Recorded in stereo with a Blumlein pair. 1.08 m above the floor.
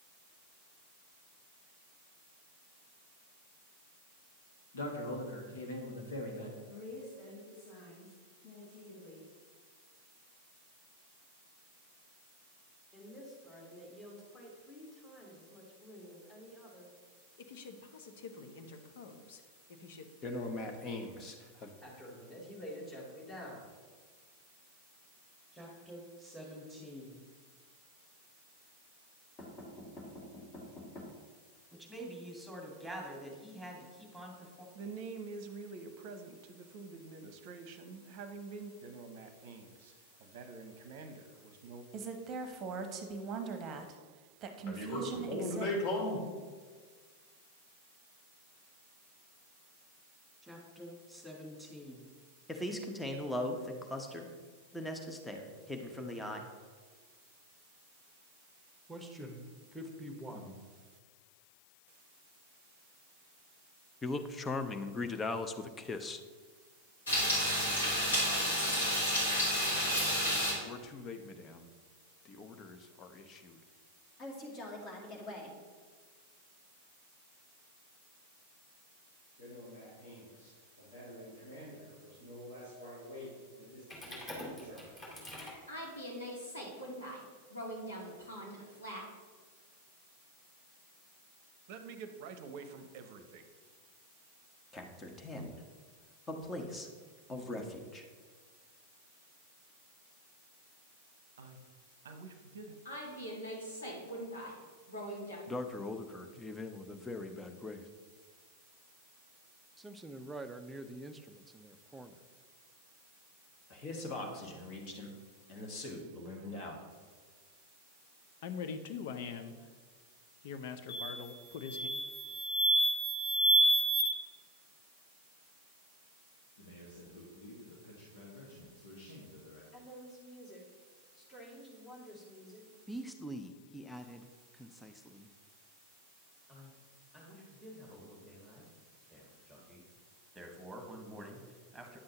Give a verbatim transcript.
Doctor Oliver came in with a very good... Maria studied the signs meditatively. In this garden, it yields quite three times as much bloom as any other. If he should positively interpose, if he should... General Matt Ames. Have... After a minute, he laid it gently down. Chapter seventeen. Which maybe you sort of gather that he had to keep on performing. The name is really a present to the Food Administration, having been... General Matt Ames, a veteran commander, was no... Is it therefore to be wondered at that confusion exists? Today, Tom? Chapter seventeen. If these contain a low, thick cluster, the nest is there, hidden from the eye. Question fifty-one. He looked charming and greeted Alice with a kiss. We're too late, madame. The orders are issued. I was too jolly glad to get away. General Matt Ames, a veteran commander, was no less far away than this. I'd be a nice sight, wouldn't I? Rowing down the pond to the flat. Let me get right away from everything. Chapter ten. A place of refuge. I, I wish we did. I'd be a nice sight, wouldn't I? Rowing down. Doctor Odeker gave in with a very bad grade. Simpson and Wright are near the instruments in their corner. A hiss of oxygen reached him, and the suit ballooned out. I'm ready too, I am. Here, Master Bartle put his hand. And there was music, strange and wondrous music. Beastly, he added concisely. Uh, I wish we did have a little daylight. Yeah, Junkie. Therefore, one morning, after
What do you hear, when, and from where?
4.7 s a man speaking: 65° left, 1.8 m
6.7 s a woman speaking: 55° left, 3 m
12.9 s a woman speaking: 20° left, 2.5 m
17.4 s a woman speaking: 55° left, 1.0 m
20.2 s a man speaking: 30° left, 0.9 m
21.8 s a man speaking: 25° left, 3.5 m
25.5 s a woman speaking: straight ahead, 1.7 m
29.4 s knocking: 30° left, 2 m
31.7 s a man speaking: straight ahead, 2 m
34.8 s a woman speaking: 45° right, 0.9 m
38.8 s a man speaking: 45° right, 0.9 m
41.9 s a woman speaking: 30° right, 1.0 m
44.7 s a man speaking: 45° left, 3 m
50.4 s a woman speaking: straight ahead, 3 m
52.5 s a man speaking: 5° left, 1.0 m
58.9 s a man speaking: 5° right, 1.3 m
64.0 s a man speaking: 20° left, 0.6 m
67.1 s frying: 70° left, 3.5 m
70.6 s a man speaking: 30° left, 0.8 m
74.2 s a woman speaking: 30° left, 2.5 m
79.4 s a man speaking: 70° left, 4 m
83.9 s typing on a keyboard: 20° left, 2.5 m
85.7 s a woman speaking: 70° left, 3 m
91.7 s a man speaking: 50° right, 0.8 m
94.7 s a man speaking: 20° left, 1.3 m
101.4 s a man speaking: 65° right, 0.8 m
102.8 s a woman speaking: 70° left, 2.5 m
105.5 s a man speaking: 10° left, 0.7 m
109.8 s a man speaking: 10° right, 0.6 m
113.7 s a man speaking: 40° left, 1.8 m
118.4 s a man speaking: 50° left, 0.6 m
120.9 s an explosion: 35° left, 3.5 m
126.6 s a man speaking: 65° left, 1.5 m
129.7 s a woman speaking: 30° left, 3 m
132.9 s a man speaking: 5° left, 0.5 m
136.5 s a man speaking: 10° left, 2 m
140.3 s a man speaking: 10° right, 1.7 m